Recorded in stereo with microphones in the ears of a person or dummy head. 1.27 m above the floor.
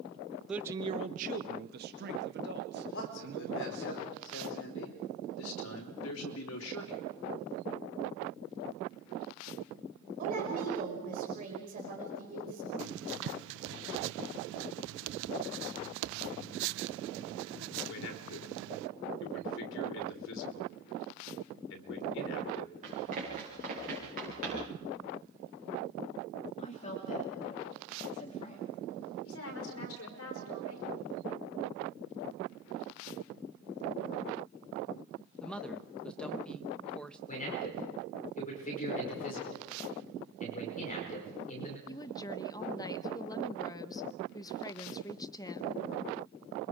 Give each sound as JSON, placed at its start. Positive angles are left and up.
{"t": 0.5, "sound": "a man speaking", "side_deg": -10, "distance_m": 0.5}
{"t": 2.9, "sound": "a man speaking", "side_deg": 70, "distance_m": 4.0}
{"t": 5.4, "sound": "a man speaking", "side_deg": 85, "distance_m": 3.0}
{"t": 10.2, "sound": "a woman speaking", "side_deg": -40, "distance_m": 4.5}
{"t": 12.8, "sound": "writing", "side_deg": -75, "distance_m": 0.6}
{"t": 17.9, "sound": "a man speaking", "side_deg": 70, "distance_m": 2.5}
{"t": 22.8, "sound": "running footsteps", "side_deg": -35, "distance_m": 9.5}
{"t": 26.6, "sound": "a woman speaking", "side_deg": 40, "distance_m": 2.5}
{"t": 29.2, "sound": "a woman speaking", "side_deg": 80, "distance_m": 5.0}
{"t": 35.4, "sound": "a man speaking", "side_deg": 10, "distance_m": 1.0}
{"t": 37.3, "sound": "a man speaking", "side_deg": 45, "distance_m": 5.0}
{"t": 41.9, "sound": "a woman speaking", "side_deg": 20, "distance_m": 0.8}